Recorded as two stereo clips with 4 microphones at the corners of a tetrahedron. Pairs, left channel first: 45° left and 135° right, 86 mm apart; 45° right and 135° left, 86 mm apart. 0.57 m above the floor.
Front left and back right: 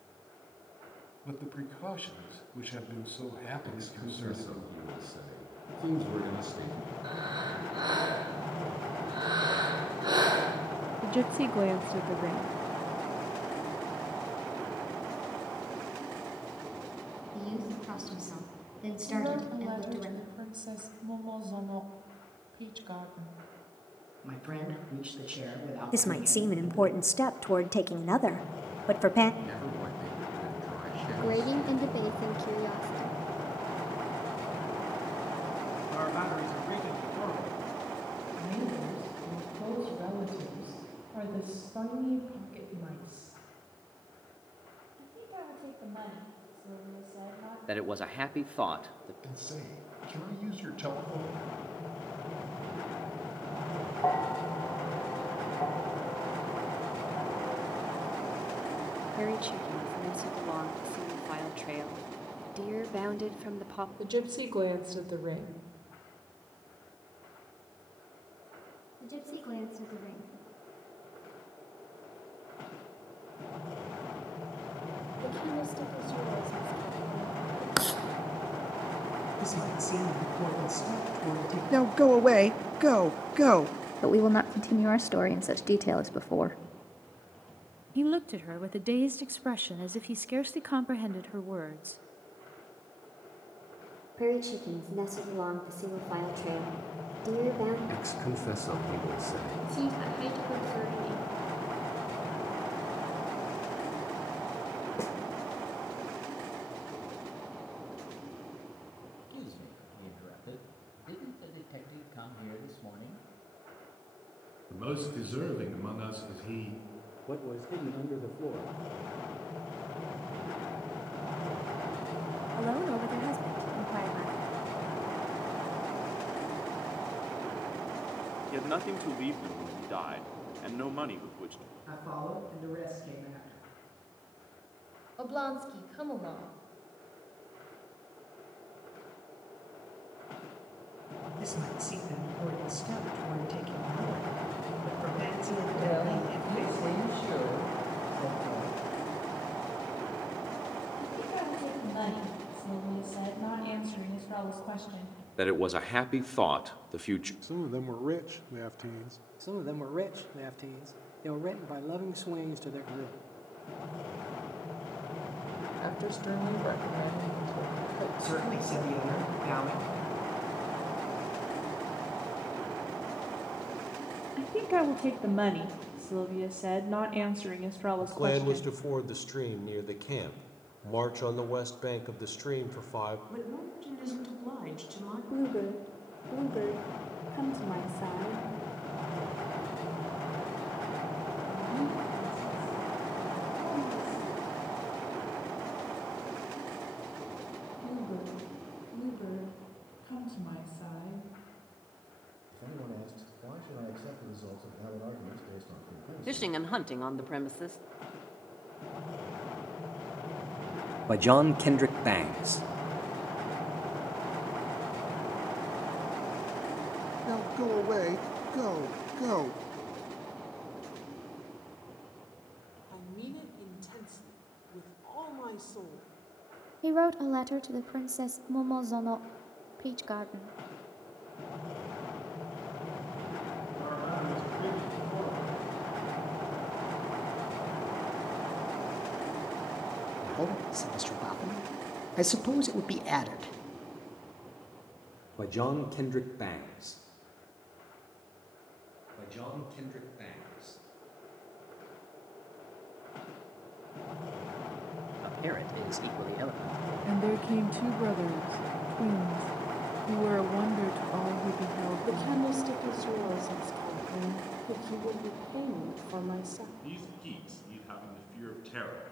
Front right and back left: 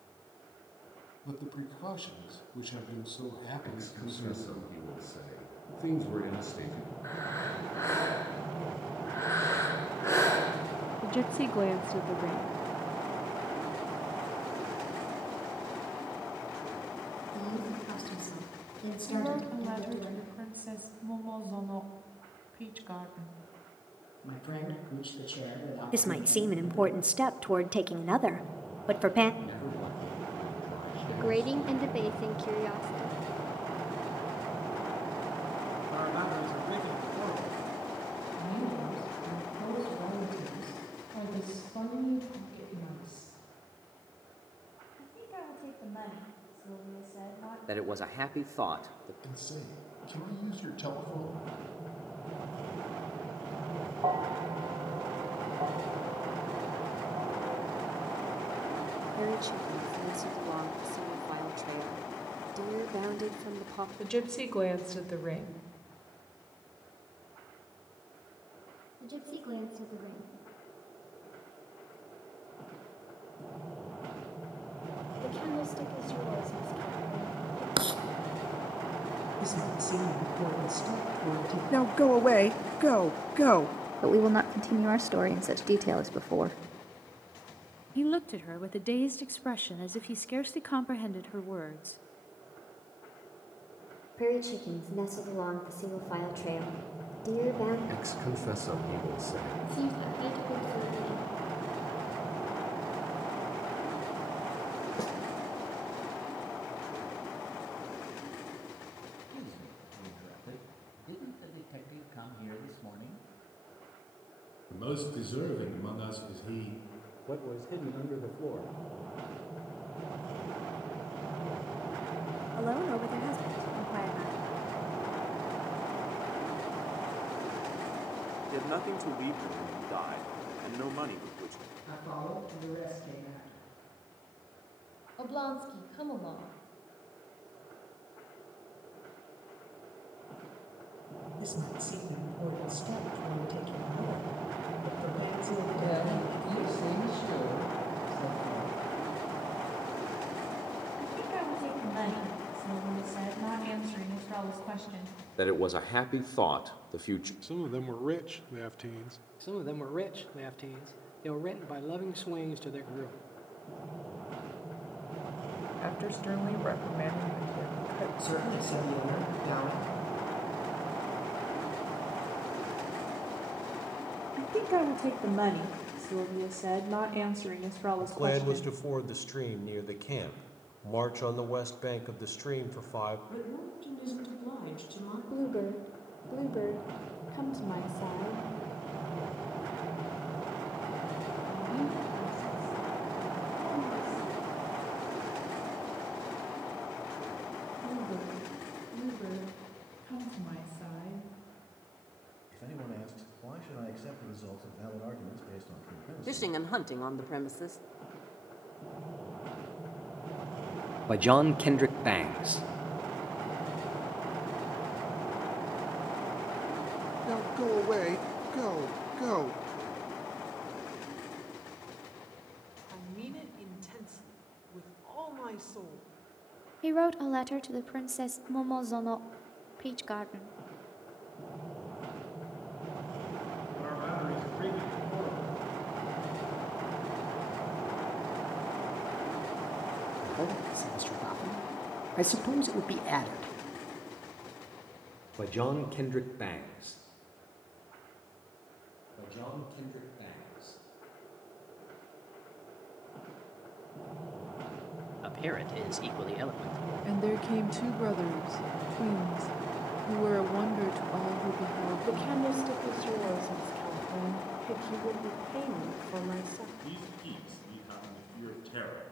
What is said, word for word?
But the precautions, which have been so happily concerted, he will say, things were in a state of... The gypsy glanced at the ring. The youth crossed himself, then started and looked around. Princess Momozono, Peach Garden. My friend reached the chair without... This might seem an important step toward taking another, but for Pan... Grading and debasing curiosity. Our matters are greatly deplorable. Neighbors and close relatives are the funny pocket mice. I think I will take the money, Sylvia said. Not that it was a happy thought. That and say, can I use your telephone? Harry Chicken fleeted along the single file trail. Deer bounded from the pop. The gypsy glanced at the ring. The gypsy glanced at the ring. The candlestick is yours, Miss Catherine. This might seem an important step toward taking... Now go away. Go. Go. But we will not continue our story in such detail as before. He looked at her with a dazed expression as if he scarcely comprehended her words. Prairie chickens nestled along the single-file trail. Deer bound... Ex-confesso, he would say. See, I hate to prefer you. Excuse me, he interrupted. Didn't the detective come here this morning? The most deserving among us is he... What was hidden under the floor? Alone or with her husband? Inquired Mother. He had nothing to leave him when he died, and no money with which to... I followed, and the rest came after. Oblonsky, come along. This might seem an important step toward taking another, but for Pansy and Dell, you seem sure, said Paul. I think I will take the money, Sylvia said, not answering Estrella's question. That it was a happy thought, the future. Some of them were rich, laughed teens. Some of them were rich, laughed teens. They were written by loving swains to their group. After sternly reprimanding his work, certainly, said the owner, bowing. I think I will take the money, Sylvia said, not answering Estrella's question. The plan was to ford the stream near the camp, march on the west bank of the stream for five... But Norton isn't obliged to my... Bluebird, Bluebird, come to my side. Bluebird, Bluebird, come to my side. If anyone asks, why should I accept the results of valid arguments based on propensity? Fishing and hunting on the premises. By John Kendrick Bangs. Now go away. Go. Go. I mean it intensely, with all my soul. He wrote a letter to the Princess Momozono, Peach Garden. Said Mister Boffin. I suppose it would be added. By John Kendrick Bangs. By John Kendrick Bangs. A parrot is equally eloquent. And there came two brothers, twins, who were a wonder to all who beheld. The candlestick is yours, Miss Catherine, if you will repay me for my son. These peaks leave having the fear of terror.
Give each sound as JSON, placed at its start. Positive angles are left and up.
{"t": 1.2, "sound": "a man speaking", "azimuth_deg": -25, "distance_m": 3.0}
{"t": 3.6, "sound": "a man speaking", "azimuth_deg": -100, "distance_m": 6.5}
{"t": 7.0, "sound": "breathing", "azimuth_deg": -100, "distance_m": 4.5}
{"t": 11.0, "sound": "a woman speaking", "azimuth_deg": -90, "distance_m": 0.6}
{"t": 17.3, "sound": "a woman speaking", "azimuth_deg": -55, "distance_m": 6.0}
{"t": 19.1, "sound": "a woman speaking", "azimuth_deg": -155, "distance_m": 3.5}
{"t": 24.2, "sound": "a man speaking", "azimuth_deg": -60, "distance_m": 7.5}
{"t": 25.9, "sound": "a woman speaking", "azimuth_deg": 70, "distance_m": 1.1}
{"t": 29.4, "sound": "a man speaking", "azimuth_deg": -45, "distance_m": 5.5}
{"t": 31.1, "sound": "a woman speaking", "azimuth_deg": 60, "distance_m": 0.9}
{"t": 35.9, "sound": "a man speaking", "azimuth_deg": 105, "distance_m": 6.5}
{"t": 38.4, "sound": "a woman speaking", "azimuth_deg": -65, "distance_m": 4.5}
{"t": 45.0, "sound": "a woman speaking", "azimuth_deg": -105, "distance_m": 3.5}
{"t": 47.7, "sound": "a man speaking", "azimuth_deg": 155, "distance_m": 1.3}
{"t": 49.2, "sound": "a man speaking", "azimuth_deg": -60, "distance_m": 4.0}
{"t": 54.0, "sound": "a bell", "azimuth_deg": 110, "distance_m": 1.0}
{"t": 59.1, "sound": "a woman speaking", "azimuth_deg": 155, "distance_m": 1.0}
{"t": 64.0, "sound": "a woman speaking", "azimuth_deg": -130, "distance_m": 2.5}
{"t": 69.0, "sound": "a woman speaking", "azimuth_deg": 100, "distance_m": 6.5}
{"t": 75.2, "sound": "a woman speaking", "azimuth_deg": 35, "distance_m": 3.0}
{"t": 77.8, "sound": "writing", "azimuth_deg": 135, "distance_m": 1.5}
{"t": 79.4, "sound": "a woman speaking", "azimuth_deg": 100, "distance_m": 6.0}
{"t": 81.7, "sound": "a man speaking", "azimuth_deg": -70, "distance_m": 0.6}
{"t": 84.0, "sound": "a woman speaking", "azimuth_deg": 95, "distance_m": 0.9}
{"t": 88.0, "sound": "a woman speaking", "azimuth_deg": -90, "distance_m": 0.6}
{"t": 94.2, "sound": "a woman speaking", "azimuth_deg": -90, "distance_m": 1.9}
{"t": 97.9, "sound": "a man speaking", "azimuth_deg": 90, "distance_m": 2.0}
{"t": 99.6, "sound": "a woman speaking", "azimuth_deg": -40, "distance_m": 6.0}
{"t": 105.0, "sound": "a snare drum", "azimuth_deg": -10, "distance_m": 2.0}
{"t": 109.3, "sound": "a man speaking", "azimuth_deg": 5, "distance_m": 2.5}
{"t": 114.7, "sound": "a man speaking", "azimuth_deg": -60, "distance_m": 6.0}
{"t": 117.3, "sound": "a man speaking", "azimuth_deg": -5, "distance_m": 2.0}
{"t": 122.5, "sound": "a woman speaking", "azimuth_deg": 175, "distance_m": 0.8}
{"t": 128.5, "sound": "a man speaking", "azimuth_deg": 160, "distance_m": 1.4}
{"t": 131.9, "sound": "a man speaking", "azimuth_deg": -70, "distance_m": 6.5}
{"t": 135.2, "sound": "a woman speaking", "azimuth_deg": -45, "distance_m": 3.5}
{"t": 141.4, "sound": "a woman speaking", "azimuth_deg": 145, "distance_m": 7.0}
{"t": 145.7, "sound": "a woman speaking", "azimuth_deg": -20, "distance_m": 3.0}
{"t": 151.0, "sound": "a woman speaking", "azimuth_deg": 55, "distance_m": 4.0}
{"t": 155.4, "sound": "a man speaking", "azimuth_deg": -40, "distance_m": 1.1}
{"t": 157.4, "sound": "a man speaking", "azimuth_deg": -150, "distance_m": 0.9}
{"t": 159.4, "sound": "a man speaking", "azimuth_deg": -110, "distance_m": 1.4}
{"t": 165.8, "sound": "a woman speaking", "azimuth_deg": 20, "distance_m": 2.0}
{"t": 168.2, "sound": "a man speaking", "azimuth_deg": -30, "distance_m": 6.0}
{"t": 174.4, "sound": "a woman speaking", "azimuth_deg": 160, "distance_m": 1.4}
{"t": 178.0, "sound": "a man speaking", "azimuth_deg": 5, "distance_m": 1.9}
{"t": 183.3, "sound": "a woman speaking", "azimuth_deg": -50, "distance_m": 6.0}
{"t": 185.3, "sound": "a woman speaking", "azimuth_deg": -10, "distance_m": 2.0}
{"t": 191.4, "sound": "a woman speaking", "azimuth_deg": -125, "distance_m": 9.0}
{"t": 197.8, "sound": "a woman speaking", "azimuth_deg": 20, "distance_m": 7.5}
{"t": 202.5, "sound": "a man speaking", "azimuth_deg": -130, "distance_m": 3.5}
{"t": 206.3, "sound": "a woman speaking", "azimuth_deg": -25, "distance_m": 0.9}
{"t": 211.1, "sound": "a man speaking", "azimuth_deg": -170, "distance_m": 0.9}
{"t": 217.3, "sound": "a man speaking", "azimuth_deg": -150, "distance_m": 0.8}
{"t": 222.9, "sound": "a woman speaking", "azimuth_deg": 55, "distance_m": 2.5}
{"t": 226.8, "sound": "a woman speaking", "azimuth_deg": -135, "distance_m": 1.0}
{"t": 233.8, "sound": "a man speaking", "azimuth_deg": 25, "distance_m": 8.5}
{"t": 240.2, "sound": "a man speaking", "azimuth_deg": -25, "distance_m": 1.2}
{"t": 245.4, "sound": "a man speaking", "azimuth_deg": 15, "distance_m": 1.6}
{"t": 249.2, "sound": "a man speaking", "azimuth_deg": -35, "distance_m": 9.5}
{"t": 255.2, "sound": "a man speaking", "azimuth_deg": -145, "distance_m": 1.1}
{"t": 257.1, "sound": "a woman speaking", "azimuth_deg": -150, "distance_m": 0.6}
{"t": 262.0, "sound": "a woman speaking", "azimuth_deg": -155, "distance_m": 2.0}
{"t": 266.8, "sound": "a man speaking", "azimuth_deg": -35, "distance_m": 6.5}